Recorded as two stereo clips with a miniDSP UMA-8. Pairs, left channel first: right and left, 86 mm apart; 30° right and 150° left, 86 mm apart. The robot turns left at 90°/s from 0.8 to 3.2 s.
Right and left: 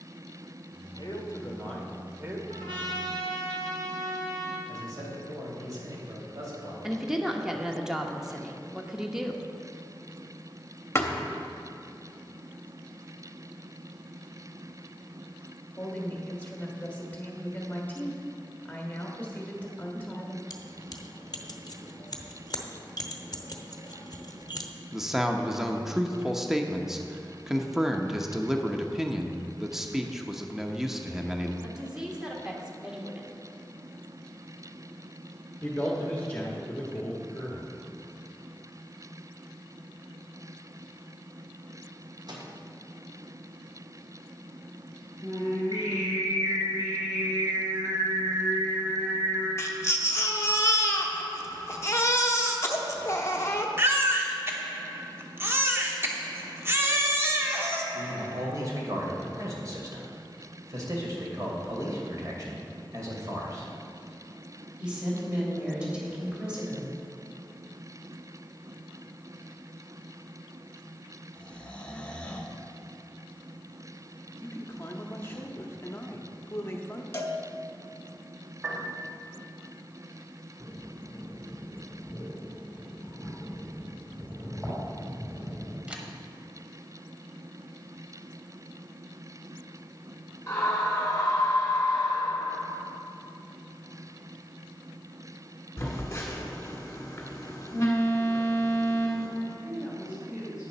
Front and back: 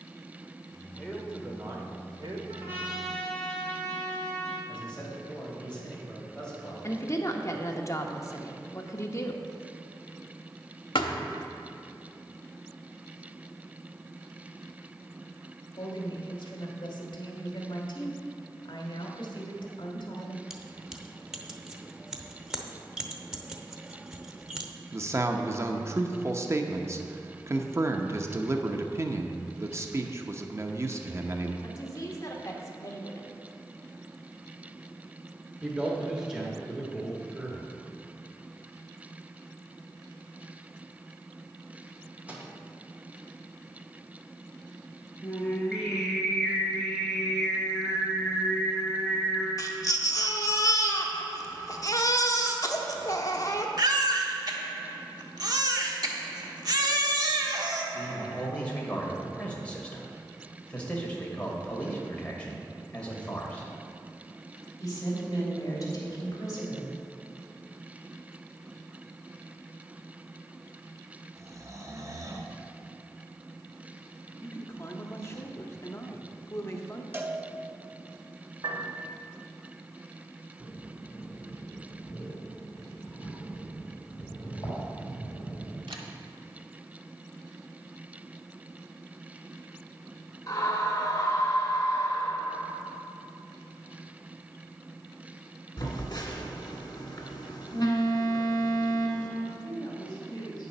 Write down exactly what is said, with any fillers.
Hail to the nine. Hail to the As I said before, Lee City wrote Dust Cloud. And if you did not get another job in the city, what could you do? Holding the instrument thus obtained within my teeth, I now proceeded to untie them. The sound of his own truthful statements confirmed his deliberate opinion that speech was of no use to him any longer. A disease that affects anyone. He belted his jacket with a gold urn. Always regarded the present system, facetiously called police protection, as a farce. He sent men there to take him prisoner. You can climb on my shoulders, and I will make fun.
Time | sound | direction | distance
0.9 | a man speaking | 100° right | 1.7 m
2.5 | a trumpet | 110° left | 2.0 m
4.7 | a man speaking | 45° left | 3.5 m
6.8 | a woman speaking | 10° left | 0.9 m
10.9 | a thud | 30° right | 0.8 m
15.8 | a woman speaking | 20° right | 1.8 m
20.5 | keys jangling | 130° right | 0.8 m
24.9 | a man speaking | 170° left | 0.7 m
31.6 | a woman speaking | 10° left | 1.5 m
35.6 | a man speaking | 140° right | 1.4 m
42.3 | a microwave | 80° left | 1.6 m
45.2 | singing | 55° left | 3 m
49.6 | a baby crying | 50° right | 0.8 m
53.8 | a baby crying | 140° left | 1.0 m
57.9 | a man speaking | 45° left | 2 m
64.8 | a woman speaking | 15° left | 3 m
71.3 | snoring | 165° right | 0.9 m
74.4 | a man speaking | 60° right | 0.9 m
77.1 | a cowbell | 145° right | 0.9 m
78.6 | a piano | 155° left | 2.5 m
80.6 | breathing | straight ahead | 3.5 m
85.9 | a camera shutter | 165° left | 1.1 m
90.5 | a scream | 35° right | 1.4 m
95.8 | a phone buzzing | 40° right | 1.6 m
99.5 | a woman speaking | 20° left | 2.5 m